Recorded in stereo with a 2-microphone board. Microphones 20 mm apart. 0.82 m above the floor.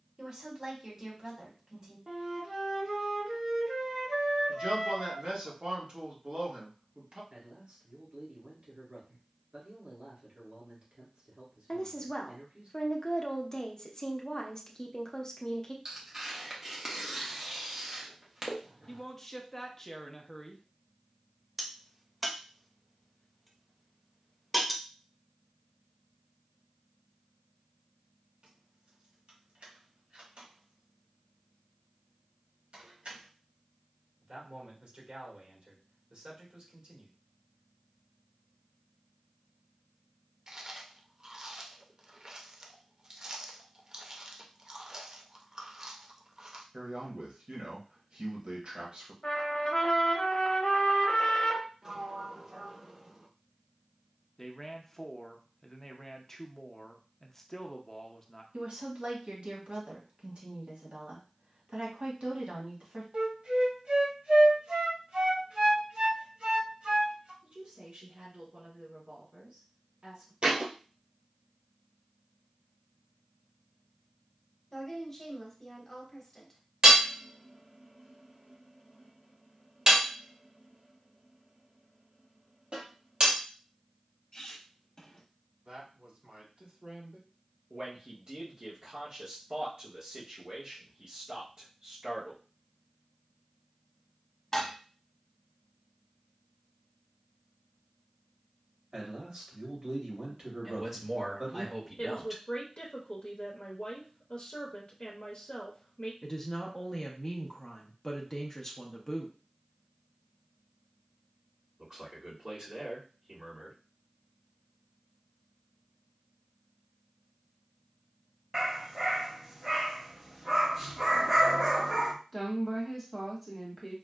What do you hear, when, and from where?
0.2 s a woman speaking: 30° right (ahead or behind), 1.6 m
2.1 s a flute: 25° right (ahead or behind), 1.1 m
4.5 s a man speaking: 45° right (ahead or behind), 1.2 m
7.3 s a man speaking: 70° right (ahead or behind), 2.5 m
11.7 s a woman speaking: 35° left (ahead or behind), 0.6 m
15.8 s tearing paper: 20° right (ahead or behind), 0.9 m
18.9 s a man speaking: 25° left (ahead or behind), 0.6 m
21.6 s a crack: 5° right (ahead or behind), 0.7 m
28.4 s keys jangling: 70° right (ahead or behind), 1.1 m
34.2 s a man speaking: 55° right (ahead or behind), 2 m
40.5 s chewing: 30° right (ahead or behind), 0.5 m
46.7 s a man speaking: 55° right (ahead or behind), 0.9 m
49.2 s a trumpet: 50° left (ahead or behind), 0.9 m
51.8 s a sliding door: 40° right (ahead or behind), 0.6 m
54.4 s a man speaking: 20° left (ahead or behind), 0.6 m
58.5 s a woman speaking: 65° right (ahead or behind), 1.2 m
63.1 s a flute: 60° right (ahead or behind), 0.9 m
67.4 s a woman speaking: 75° right (ahead or behind), 1.8 m
70.4 s a thud: 55° right (ahead or behind), 1.6 m
74.7 s a woman speaking: 25° left (ahead or behind), 1.0 m
76.8 s hammering: 35° right (ahead or behind), 1.0 m
82.7 s a snare drum: 60° right (ahead or behind), 1.7 m
84.3 s a squeak: 35° left (ahead or behind), 1.0 m
85.6 s a man speaking: 55° right (ahead or behind), 2.5 m
87.7 s a man speaking: 40° right (ahead or behind), 1.1 m
94.5 s dishes clattering: 20° left (ahead or behind), 1.0 m
98.9 s a man speaking: 40° right (ahead or behind), 2.0 m
100.6 s a man speaking: 10° right (ahead or behind), 1.3 m
102.0 s a woman speaking: 60° left (ahead or behind), 0.7 m
106.2 s a woman speaking: 20° left (ahead or behind), 0.6 m
111.8 s a man speaking: 40° right (ahead or behind), 1.8 m
118.5 s a dog barking: 25° right (ahead or behind), 1.0 m
122.3 s a woman speaking: 10° left (ahead or behind), 1.1 m